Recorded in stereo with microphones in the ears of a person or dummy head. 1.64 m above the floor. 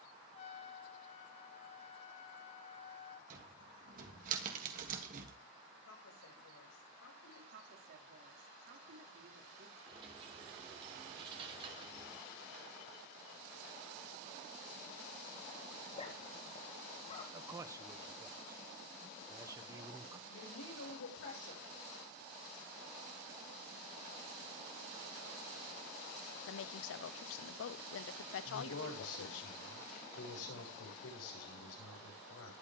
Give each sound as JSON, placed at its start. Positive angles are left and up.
{"t": 0.3, "sound": "a trumpet", "side_deg": 40, "distance_m": 0.9}
{"t": 3.3, "sound": "a cupboard door", "side_deg": -50, "distance_m": 3.0}
{"t": 5.8, "sound": "a woman speaking", "side_deg": 85, "distance_m": 7.5}
{"t": 7.5, "sound": "a woman speaking", "side_deg": -55, "distance_m": 3.0}
{"t": 9.9, "sound": "a dropped coin", "side_deg": -30, "distance_m": 2.0}
{"t": 15.8, "sound": "a zipper", "side_deg": 30, "distance_m": 1.9}
{"t": 17.3, "sound": "a man speaking", "side_deg": -20, "distance_m": 1.1}
{"t": 20.3, "sound": "a woman speaking", "side_deg": 75, "distance_m": 7.0}
{"t": 26.5, "sound": "a woman speaking", "side_deg": 75, "distance_m": 0.6}
{"t": 28.4, "sound": "a man speaking", "side_deg": 80, "distance_m": 7.0}